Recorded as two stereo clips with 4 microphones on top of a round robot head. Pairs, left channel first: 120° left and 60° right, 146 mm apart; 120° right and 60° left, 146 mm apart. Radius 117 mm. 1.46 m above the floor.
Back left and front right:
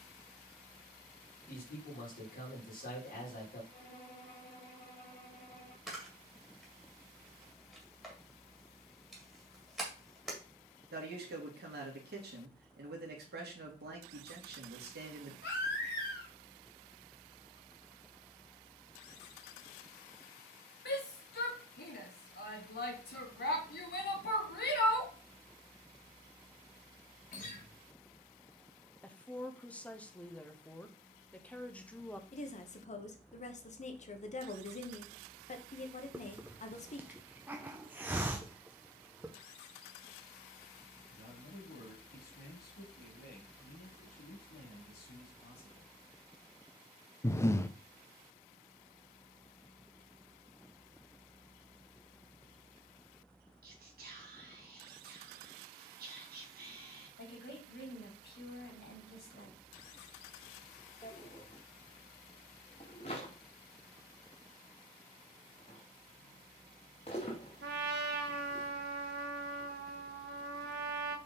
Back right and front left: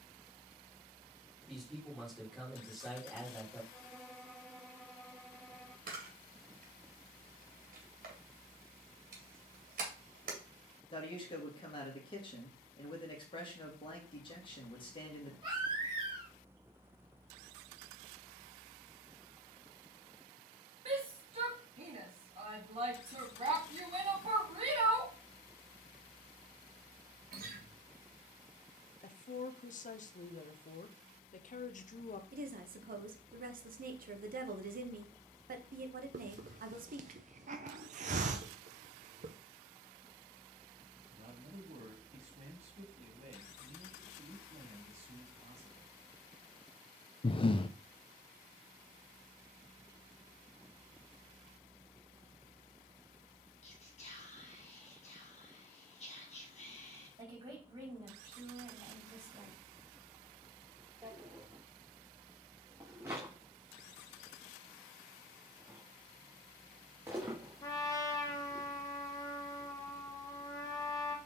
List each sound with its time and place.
1.5 s a man speaking: 150° left, 3 m
3.7 s a violin: 150° left, 2 m
5.9 s a camera shutter: 30° left, 1.9 m
10.9 s a man speaking: 65° right, 2 m
15.4 s a baby crying: 120° left, 2 m
20.9 s a shout: 110° left, 2 m
27.3 s a guitar: 85° left, 1.6 m
29.0 s a woman speaking: 160° right, 0.7 m
32.3 s a woman speaking: 80° left, 1.1 m
36.1 s a hiss: 20° left, 0.6 m
41.1 s a man speaking: 110° left, 2.5 m
47.2 s breathing: 170° right, 0.5 m
53.6 s whispering: 75° right, 2.5 m
57.2 s a woman speaking: 125° left, 3.5 m
61.0 s a drawer: 120° left, 0.8 m
67.6 s a trumpet: 55° right, 0.9 m